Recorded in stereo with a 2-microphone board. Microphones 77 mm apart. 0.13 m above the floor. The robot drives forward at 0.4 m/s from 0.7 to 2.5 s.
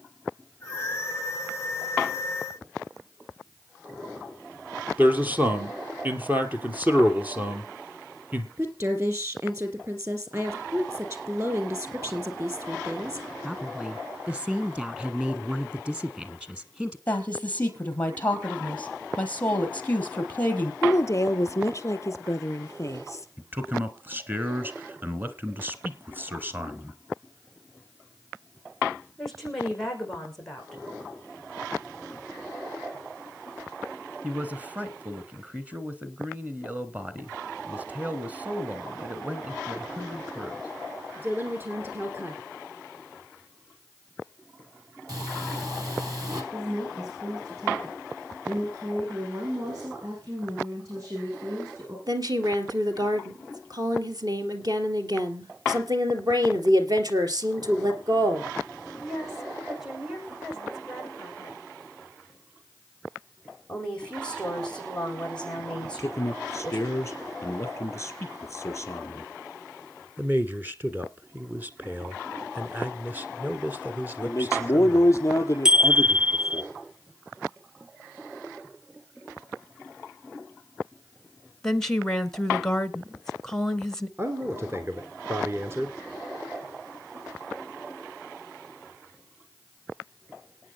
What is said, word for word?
There's a sum, in fact a considerable sum. You... Good dervish, answered the princess, I have heard such glowing descriptions of these three things. Probably. The same doubt had made one of the disadvantages. Hint. That is the secret of my talkativeness, my sole excuse for plaguing. Colonel Dale was much like his brother in face. He took him up the stairs and left him to speak with Sir Simon. There's too many vagabonds about. He was a frightful-looking creature with a green and yellow body. His tail was so long that it went into a hundred curves. Dylan returned to Calcutta. Janet was pleased to take it, and it carried her one morsel after another until she refused to. Then she ran through the gardens, calling his name again and again. Something in the brain of the adventurer seemed to let go. Yes, but your mere presence gratified him. Only a few stories stood along what is now Main Street. Took him up the stairs and left him to speak with Sir Simon. The Major stood up. He was pale, and Agnes noticed that his lips... It makes more noise now than it ever did before. Then she ran through the gardens, calling his name. I don't know what to think of it, Bobby answered.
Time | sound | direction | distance
5.0 | a man speaking | 25° right (ahead or behind) | 3 m
8.6 | a woman speaking | 40° right (ahead or behind) | 4 m
13.4 | a woman speaking | 10° right (ahead or behind) | 1.4 m
17.1 | a woman speaking | 20° left (ahead or behind) | 3 m
20.8 | a woman speaking | 40° left (ahead or behind) | 3 m
23.4 | a man speaking | 25° right (ahead or behind) | 1.5 m
29.2 | a woman speaking | centre (ahead or behind) | 6.5 m
34.2 | a man speaking | 20° right (ahead or behind) | 1.4 m
41.2 | a woman speaking | 30° right (ahead or behind) | 2 m
45.1 | breathing | 50° right (ahead or behind) | 4 m
46.5 | a woman speaking | 50° right (ahead or behind) | 7.5 m
52.1 | a woman speaking | 60° right (ahead or behind) | 3 m
55.7 | a woman speaking | 60° right (ahead or behind) | 3 m
59.0 | a woman speaking | 5° right (ahead or behind) | 9 m
63.7 | a woman speaking | 10° left (ahead or behind) | 7.5 m
65.8 | a man speaking | 35° left (ahead or behind) | 4 m
70.2 | a man speaking | 25° right (ahead or behind) | 1.3 m
74.2 | a man speaking | 40° left (ahead or behind) | 6.5 m
75.7 | a bicycle bell | 10° right (ahead or behind) | 2 m
81.6 | a woman speaking | 5° left (ahead or behind) | 1.1 m
84.2 | a man speaking | 35° right (ahead or behind) | 1.4 m